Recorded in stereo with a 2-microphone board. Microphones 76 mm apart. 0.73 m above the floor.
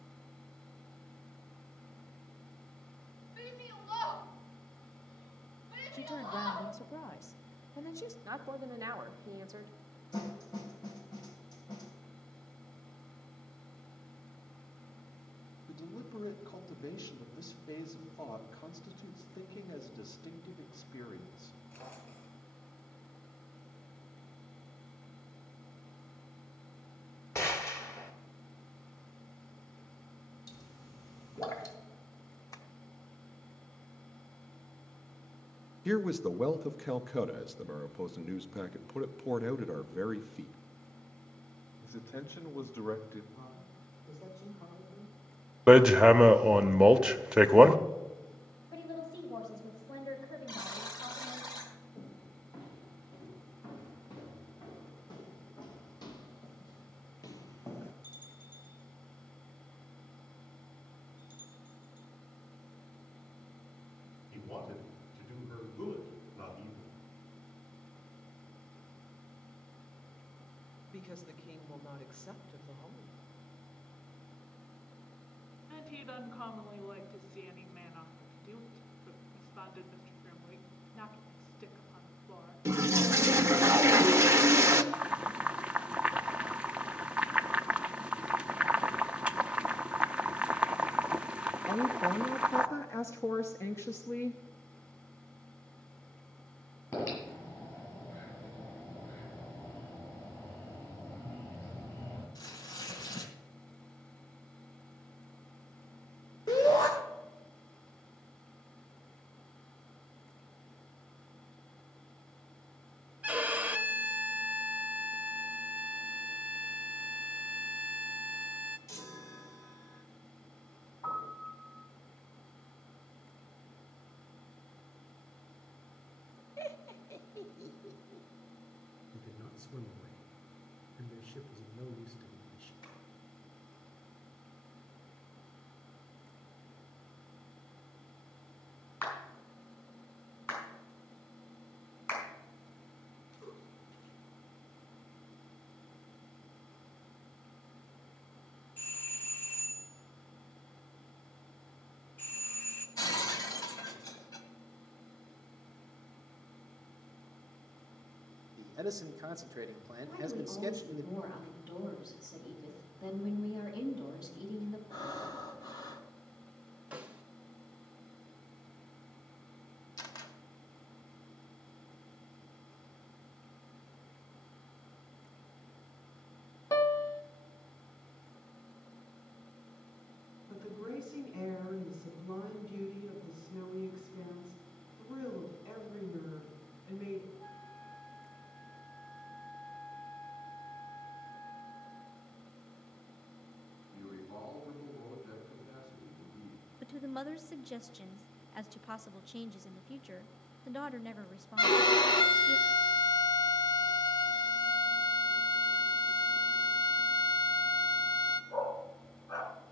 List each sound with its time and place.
3.4 s a shout: 50° left (ahead or behind), 3.5 m; by 6.7 s 80° left, 5 m
5.9 s a woman speaking: 40° left (ahead or behind), 0.8 m
8.2 s a woman speaking: 50° right (ahead or behind), 0.9 m
10.1 s a snare drum: 65° left (ahead or behind), 4 m
15.7 s a man speaking: 60° left (ahead or behind), 1.5 m
21.7 s a drawer: 30° left (ahead or behind), 3.5 m
27.4 s a gunshot: 40° left (ahead or behind), 1.7 m
30.5 s a pop: 55° left (ahead or behind), 3.5 m
32.5 s tapping: 50° left (ahead or behind), 0.9 m
35.9 s a man speaking: 5° right (ahead or behind), 0.6 m
41.8 s a man speaking: 30° left (ahead or behind), 1.0 m
43.3 s a man speaking: 40° left (ahead or behind), 2.5 m
45.7 s hammering: 10° right (ahead or behind), 0.8 m
48.7 s a woman speaking: 65° left (ahead or behind), 4 m
50.5 s a buzzer: 60° left (ahead or behind), 3 m
52.0 s footsteps: 75° left (ahead or behind), 6 m; by 57.9 s 30° left (ahead or behind), 1.0 m
58.0 s a bell: 70° left (ahead or behind), 2.5 m
64.3 s a man speaking: 60° left (ahead or behind), 7.5 m
70.9 s a woman speaking: 10° left (ahead or behind), 1.3 m
75.7 s a woman speaking: 15° left (ahead or behind), 2 m
82.7 s a toilet flushing: 35° right (ahead or behind), 0.7 m
84.9 s boiling: 15° right (ahead or behind), 0.5 m
91.7 s a woman speaking: 35° left (ahead or behind), 0.7 m
96.9 s breathing: 40° left (ahead or behind), 8 m
102.3 s tearing paper: 65° left (ahead or behind), 2 m
106.5 s a shout: 70° left (ahead or behind), 2 m
113.2 s a violin: 20° right (ahead or behind), 0.5 m
118.9 s a chime: 40° left (ahead or behind), 2 m
121.0 s a piano: 80° left, 5.5 m
126.6 s laughter: 40° left (ahead or behind), 1.2 m
129.1 s a man speaking: 20° left (ahead or behind), 2.5 m
132.8 s tapping: 75° left (ahead or behind), 7 m
139.0 s a clap: 35° left (ahead or behind), 6 m
143.3 s a splash: 45° left (ahead or behind), 6 m
148.8 s a doorbell: 25° left (ahead or behind), 1.4 m
153.0 s breaking glass: 55° left (ahead or behind), 1.9 m
158.6 s a man speaking: 55° right (ahead or behind), 0.8 m
160.1 s a woman speaking: 65° left (ahead or behind), 4 m
164.9 s breathing: 60° left (ahead or behind), 1.4 m
166.9 s a snare drum: 20° right (ahead or behind), 1.1 m
170.0 s a camera shutter: 55° left (ahead or behind), 1.4 m
176.7 s a piano: 45° left (ahead or behind), 0.7 m
180.5 s a woman speaking: 70° left (ahead or behind), 6 m
187.4 s a flute: 50° left (ahead or behind), 3 m
193.9 s a man speaking: 75° left (ahead or behind), 6 m
196.8 s a woman speaking: 5° right (ahead or behind), 0.6 m
201.6 s a violin: 75° left (ahead or behind), 0.9 m
208.5 s a dog barking: 55° left (ahead or behind), 2.5 m